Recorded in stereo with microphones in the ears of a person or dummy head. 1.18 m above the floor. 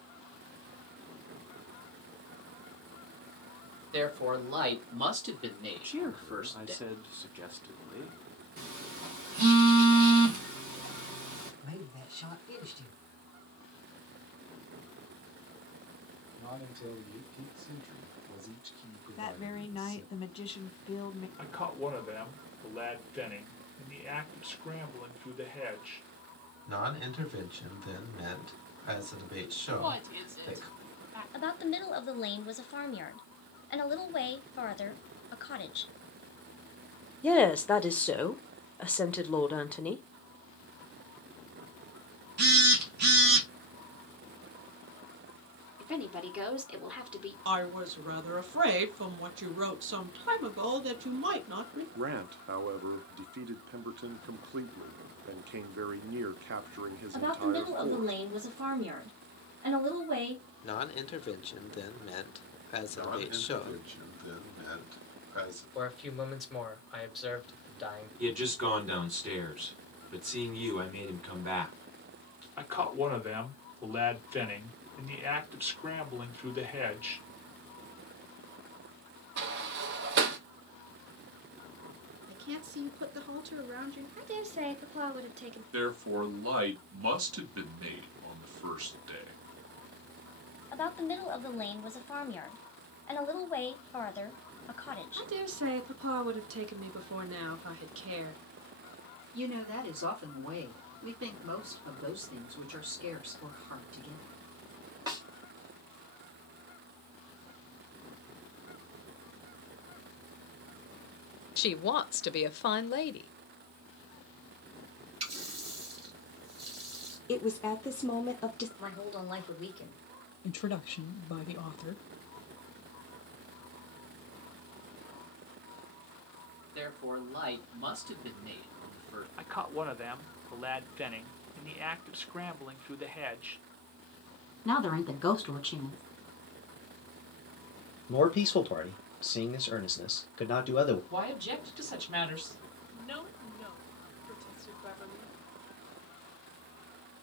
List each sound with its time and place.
3.9 s a man speaking: 70° right (ahead or behind), 1.4 m; by 6.8 s 15° right (ahead or behind), 1.8 m
5.8 s a man speaking: 15° right (ahead or behind), 0.5 m
8.6 s a phone buzzing: 40° right (ahead or behind), 0.8 m
11.6 s a man speaking: 55° right (ahead or behind), 2.5 m
16.4 s a man speaking: 40° right (ahead or behind), 2.5 m
19.2 s a woman speaking: 35° left (ahead or behind), 0.6 m
21.4 s a man speaking: 5° right (ahead or behind), 2 m
26.7 s a man speaking: 50° right (ahead or behind), 2.5 m
29.7 s a woman speaking: 15° right (ahead or behind), 0.7 m
31.3 s a woman speaking: 40° left (ahead or behind), 0.6 m
37.2 s a woman speaking: 10° left (ahead or behind), 0.6 m
42.4 s a phone buzzing: 50° right (ahead or behind), 0.8 m
45.8 s a woman speaking: 5° right (ahead or behind), 1.0 m
47.5 s a woman speaking: 70° right (ahead or behind), 0.9 m
52.0 s a man speaking: 50° right (ahead or behind), 0.5 m
57.1 s a woman speaking: 45° right (ahead or behind), 1.7 m
60.6 s a man speaking: 30° left (ahead or behind), 0.5 m
62.9 s a man speaking: 70° right (ahead or behind), 1.6 m
65.8 s a man speaking: centre (ahead or behind), 1.9 m
68.2 s a man speaking: 40° right (ahead or behind), 2.5 m
72.6 s a man speaking: 15° right (ahead or behind), 2.0 m
79.4 s a sliding door: 60° right (ahead or behind), 0.5 m
82.3 s a woman speaking: 60° right (ahead or behind), 0.7 m
84.2 s a woman speaking: 40° right (ahead or behind), 0.9 m
85.7 s a man speaking: 70° right (ahead or behind), 1.0 m
90.7 s a woman speaking: 10° left (ahead or behind), 0.8 m
95.2 s a woman speaking: 80° right, 1.0 m
99.3 s a woman speaking: 65° right (ahead or behind), 1.6 m
105.1 s a snare drum: 25° right (ahead or behind), 1.5 m
111.6 s a woman speaking: 50° left (ahead or behind), 0.6 m
115.2 s a running tap: 35° right (ahead or behind), 1.3 m
117.3 s a woman speaking: 10° left (ahead or behind), 0.7 m
118.8 s a woman speaking: 20° right (ahead or behind), 2 m
120.4 s a man speaking: 70° left (ahead or behind), 0.5 m
126.8 s a man speaking: 55° right (ahead or behind), 1.2 m
129.4 s a man speaking: 10° right (ahead or behind), 0.5 m
134.7 s a woman speaking: 10° left (ahead or behind), 1.0 m
138.1 s a man speaking: 45° left (ahead or behind), 0.7 m
141.1 s a woman speaking: 50° right (ahead or behind), 2.5 m
142.9 s a woman speaking: 5° left (ahead or behind), 1.6 m